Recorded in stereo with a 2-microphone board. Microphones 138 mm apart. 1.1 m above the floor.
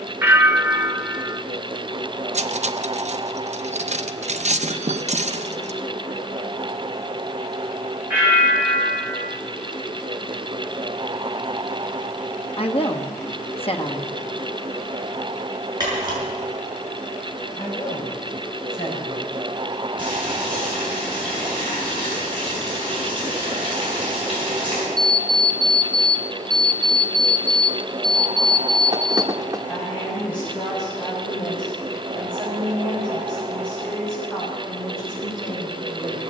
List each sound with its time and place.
0.2 s a bell: 15° right (ahead or behind), 0.5 m
2.3 s cutlery clinking: 55° right (ahead or behind), 0.6 m
8.1 s a bell: 15° right (ahead or behind), 6.5 m
12.6 s a woman speaking: 40° left (ahead or behind), 1.3 m
15.8 s a camera shutter: 30° right (ahead or behind), 6.5 m
17.6 s a woman speaking: 15° left (ahead or behind), 6.5 m
20.0 s boiling: 35° right (ahead or behind), 7 m
25.0 s an alarm clock: 25° right (ahead or behind), 0.9 m
29.7 s a woman speaking: 10° left (ahead or behind), 4 m